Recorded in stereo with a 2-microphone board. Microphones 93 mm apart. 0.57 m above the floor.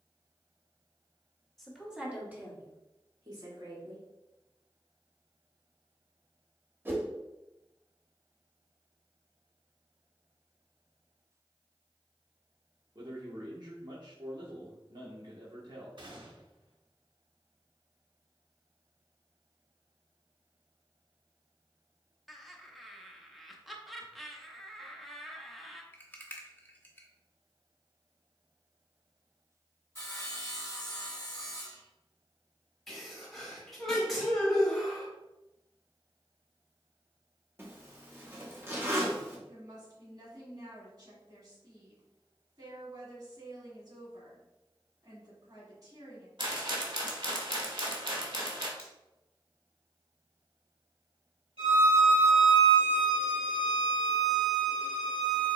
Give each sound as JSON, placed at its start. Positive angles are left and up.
{"t": 1.6, "sound": "a woman speaking", "side_deg": 5, "distance_m": 1.2}
{"t": 6.8, "sound": "a whoosh", "side_deg": -25, "distance_m": 1.0}
{"t": 12.9, "sound": "a man speaking", "side_deg": -50, "distance_m": 0.9}
{"t": 16.0, "sound": "a gunshot", "side_deg": -60, "distance_m": 1.1}
{"t": 22.3, "sound": "laughter", "side_deg": 0, "distance_m": 0.7}
{"t": 25.9, "sound": "a rattle", "side_deg": 20, "distance_m": 0.9}
{"t": 29.9, "sound": "sawing", "side_deg": 30, "distance_m": 1.0}
{"t": 32.9, "sound": "a sneeze", "side_deg": 5, "distance_m": 1.9}
{"t": 37.6, "sound": "a zipper", "side_deg": -25, "distance_m": 1.0}
{"t": 39.5, "sound": "a woman speaking", "side_deg": -50, "distance_m": 1.8}
{"t": 46.4, "sound": "a rattle", "side_deg": -60, "distance_m": 1.0}
{"t": 48.8, "sound": "a finger snap", "side_deg": 25, "distance_m": 0.8}
{"t": 51.6, "sound": "a violin", "side_deg": -75, "distance_m": 1.9}